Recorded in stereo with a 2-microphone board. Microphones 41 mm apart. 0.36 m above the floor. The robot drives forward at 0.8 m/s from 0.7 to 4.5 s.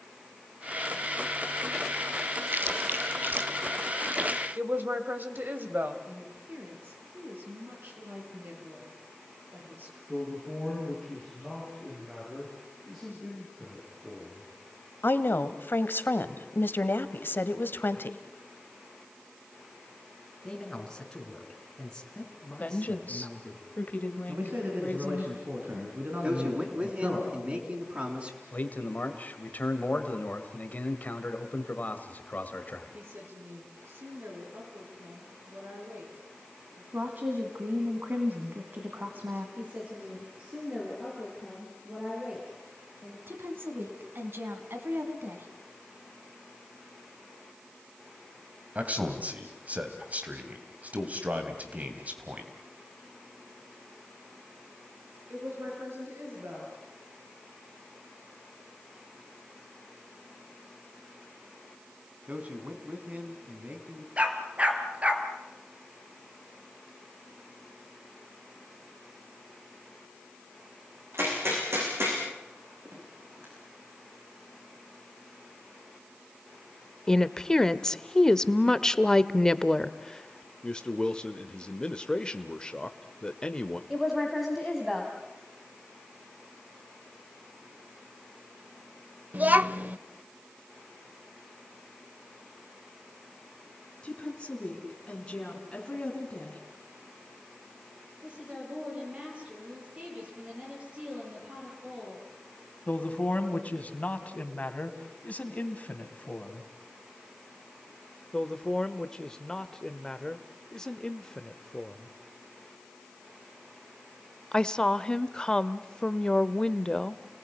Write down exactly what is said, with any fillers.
It was my present to Isabel. In appearance, he is much like Nibbler. Though the form which is not in matter is his infinite form. I know Frank's friend, Mister Nappy, said it was twenty. They now set to work and spent vengeance, repeated Link, raising it. Went with him in making the promise. Late in the march, we turned more to the north and again encountered open crevasses across our track. He said to me, soon there will upward come what I wait. Blotches of green and crimson drifted across my eye. He said to me, soon there will upward come what I wait. And twopence a week and jam every other day. Excellency, said Pastrini, still striving to gain his point. It was my present to Isabel. Those who went with him in making the... In appearance, he is much like Nibbler. Mister Wilson and his administration were shocked that anyone... It was my present to Isabel. Yeah. Two pence a week and jam every other day. This is our Lord and Master who saved us from the net of steel and the pot of gold. Though the form which is not in matter is an infinite form. Though the form which is not in matter is an infinite form. I saw him come from your window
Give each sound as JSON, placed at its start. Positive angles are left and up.
{"t": 2.5, "sound": "chewing", "side_deg": -55, "distance_m": 1.8}
{"t": 4.6, "sound": "a woman speaking", "side_deg": -50, "distance_m": 2.0}
{"t": 6.1, "sound": "a woman speaking", "side_deg": -55, "distance_m": 7.0}
{"t": 10.1, "sound": "a man speaking", "side_deg": -5, "distance_m": 6.5}
{"t": 15.0, "sound": "a woman speaking", "side_deg": 60, "distance_m": 1.5}
{"t": 20.4, "sound": "a man speaking", "side_deg": 15, "distance_m": 5.0}
{"t": 22.6, "sound": "a woman speaking", "side_deg": 40, "distance_m": 1.9}
{"t": 24.3, "sound": "a man speaking", "side_deg": -50, "distance_m": 4.0}
{"t": 26.2, "sound": "a man speaking", "side_deg": -35, "distance_m": 4.0}
{"t": 28.5, "sound": "a man speaking", "side_deg": 40, "distance_m": 2.0}
{"t": 32.9, "sound": "a woman speaking", "side_deg": -75, "distance_m": 7.0}
{"t": 36.9, "sound": "a woman speaking", "side_deg": -50, "distance_m": 2.5}
{"t": 39.6, "sound": "a woman speaking", "side_deg": -30, "distance_m": 6.0}
{"t": 43.3, "sound": "a woman speaking", "side_deg": -65, "distance_m": 3.5}
{"t": 48.8, "sound": "a man speaking", "side_deg": -35, "distance_m": 2.0}
{"t": 55.3, "sound": "a woman speaking", "side_deg": -75, "distance_m": 7.0}
{"t": 62.3, "sound": "a man speaking", "side_deg": -35, "distance_m": 3.0}
{"t": 64.2, "sound": "a dog barking", "side_deg": -35, "distance_m": 2.5}
{"t": 71.1, "sound": "a gunshot", "side_deg": -80, "distance_m": 9.0}
{"t": 77.1, "sound": "a woman speaking", "side_deg": 15, "distance_m": 0.9}
{"t": 80.6, "sound": "a man speaking", "side_deg": 20, "distance_m": 0.9}
{"t": 83.9, "sound": "a woman speaking", "side_deg": -5, "distance_m": 3.0}
{"t": 89.3, "sound": "a child speaking", "side_deg": -40, "distance_m": 0.6}
{"t": 94.0, "sound": "a woman speaking", "side_deg": 25, "distance_m": 4.5}
{"t": 98.2, "sound": "a woman speaking", "side_deg": -35, "distance_m": 10.0}
{"t": 102.9, "sound": "a man speaking", "side_deg": 35, "distance_m": 2.5}
{"t": 108.3, "sound": "a man speaking", "side_deg": 15, "distance_m": 0.8}
{"t": 114.5, "sound": "a woman speaking", "side_deg": 20, "distance_m": 0.9}